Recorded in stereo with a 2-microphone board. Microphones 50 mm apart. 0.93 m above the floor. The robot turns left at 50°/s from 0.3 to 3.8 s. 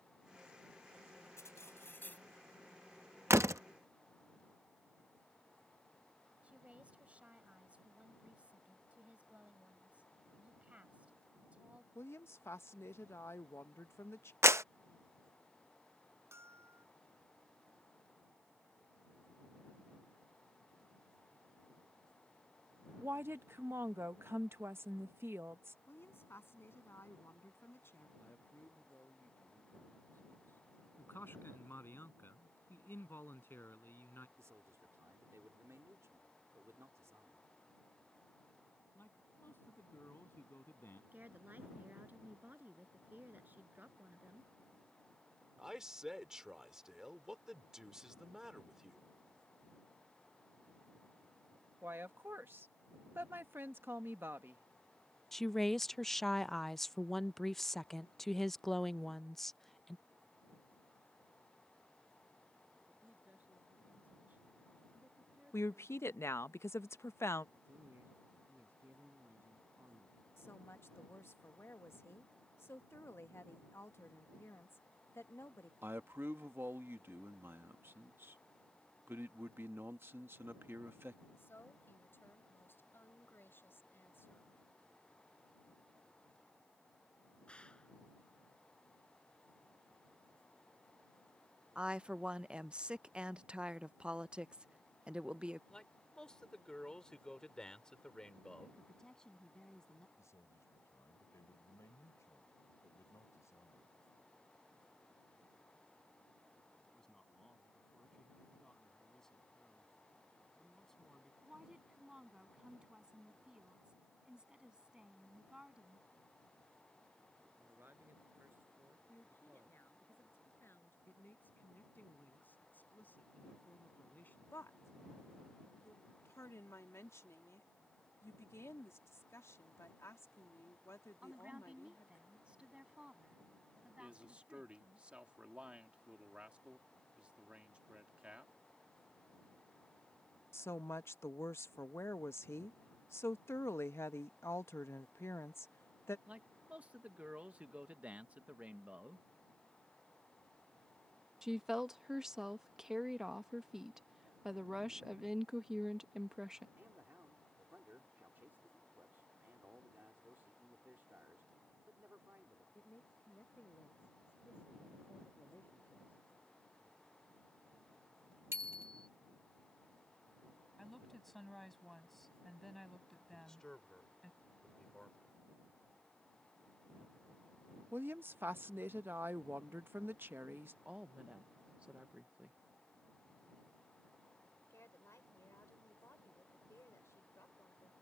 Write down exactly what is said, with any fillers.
She raised her shy eyes for one brief second to his glowing ones, and he passed, tall... William's fascinated eye wandered from the... Ch Why did Kumongo come to us in the fields? William's fascinated eye wandered from the chair. I approve of all you do. Lukashka and Marianka involuntarily unite. The soldiers replied that they would remain neutral, but would not disarm. Like most of the girls who go to dance. Scared the life clear out of me body with the fear that she'd drop one of them. I said, Trisdale, what the deuce is the matter with you? Why, of course. But my friends call me Bobby. She raised her shy eyes for one brief second to his glowing ones, and we repeat it now because of its profound. So much the worse for wear was he, so thoroughly had he altered in appearance that nobody... I approve of all you do in my absence, but it would be nonsense and appear effective. So he returned the most ungracious answer. I, for one, am sick and tired of politics, and it will be a... Like most of the girls who go to dance at the Rainbow. For protection, he buries the... The soldiers replied that they would remain neutral, but would not decide. It was not long before she had forgotten her recent perils, and once more... Why did Kumongo come to us in the fields, instead of staying in the garden? Arriving at the first floor, we repeat it now, because it's profound. It makes connecting links explicit in the form of relation. But, pardon my mentioning it, you began this discussion by asking me whether the On the ground Almighty beneath them stood their father. The is a sturdy, self-reliant little rascal, is the range-bred cat. So much the worse for wear was he, so thoroughly had he altered in appearance, that... Like most of the girls who go to dance at the Rainbow. She felt herself carried off her feet by the rush of incoherent impression. I am the hound, the hunter, shall chase the eclipse, and all the gods go seeking with their stars, but never find them. It makes connecting links explicit in the form of relationship. I looked at sunrise once, and then I looked at them. Disturb her. Would be Barbara. William's fascinated eye wandered from the cherries. Oh, madame, said I briefly.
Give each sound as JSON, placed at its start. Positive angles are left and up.
{"t": 1.4, "sound": "cutlery clinking", "azimuth_deg": 75}
{"t": 3.3, "sound": "a door slam", "side_deg": -65}
{"t": 6.4, "sound": "a woman speaking", "side_deg": -30}
{"t": 11.9, "sound": "a woman speaking", "side_deg": 60}
{"t": 14.4, "sound": "a clap", "side_deg": -65}
{"t": 16.3, "sound": "a bell", "side_deg": -60}
{"t": 23.0, "sound": "a woman speaking", "side_deg": -55}
{"t": 25.9, "sound": "a woman speaking", "side_deg": 55}
{"t": 28.2, "sound": "a man speaking", "side_deg": 45}
{"t": 31.0, "sound": "a man speaking", "side_deg": 50}
{"t": 34.4, "sound": "a man speaking", "side_deg": -70}
{"t": 39.0, "sound": "a man speaking", "side_deg": 50}
{"t": 41.1, "sound": "a woman speaking", "side_deg": -40}
{"t": 45.6, "sound": "a man speaking", "side_deg": -10}
{"t": 51.8, "sound": "a woman speaking", "side_deg": -50}
{"t": 55.3, "sound": "a woman speaking", "side_deg": 10}
{"t": 62.9, "sound": "a woman speaking", "side_deg": -35}
{"t": 65.5, "sound": "a woman speaking", "side_deg": 65}
{"t": 67.5, "sound": "a man speaking", "side_deg": -50}
{"t": 70.4, "sound": "a woman speaking", "side_deg": 60}
{"t": 75.8, "sound": "a man speaking", "side_deg": -50}
{"t": 81.3, "sound": "a woman speaking", "side_deg": 50}
{"t": 87.5, "sound": "a gunshot", "side_deg": 20}
{"t": 91.8, "sound": "a woman speaking", "side_deg": -20}
{"t": 95.7, "sound": "a man speaking", "side_deg": 15}
{"t": 98.8, "sound": "a woman speaking", "side_deg": 15}
{"t": 100.2, "sound": "a man speaking", "side_deg": 80}
{"t": 106.8, "sound": "a man speaking", "side_deg": 10}
{"t": 111.4, "sound": "a woman speaking", "side_deg": -15}
{"t": 117.6, "sound": "a man speaking", "side_deg": -50}
{"t": 119.1, "sound": "a woman speaking", "side_deg": 50}
{"t": 121.1, "sound": "a man speaking", "side_deg": 40}
{"t": 124.5, "sound": "a woman speaking", "side_deg": 70}
{"t": 131.2, "sound": "a woman speaking", "side_deg": -25}
{"t": 134.0, "sound": "a man speaking", "side_deg": -25}
{"t": 140.5, "sound": "a woman speaking", "side_deg": 60}
{"t": 146.3, "sound": "a man speaking", "side_deg": -30}
{"t": 151.4, "sound": "a woman speaking", "side_deg": -10}
{"t": 156.8, "sound": "a man speaking", "side_deg": -45}
{"t": 162.8, "sound": "a man speaking", "side_deg": 45}
{"t": 168.5, "sound": "a bicycle bell", "side_deg": -65}
{"t": 170.8, "sound": "a woman speaking", "side_deg": 5}
{"t": 173.3, "sound": "a man speaking", "side_deg": 10}
{"t": 177.9, "sound": "a woman speaking", "side_deg": -45}
{"t": 180.8, "sound": "a woman speaking", "side_deg": -25}
{"t": 184.7, "sound": "a woman speaking", "side_deg": 75}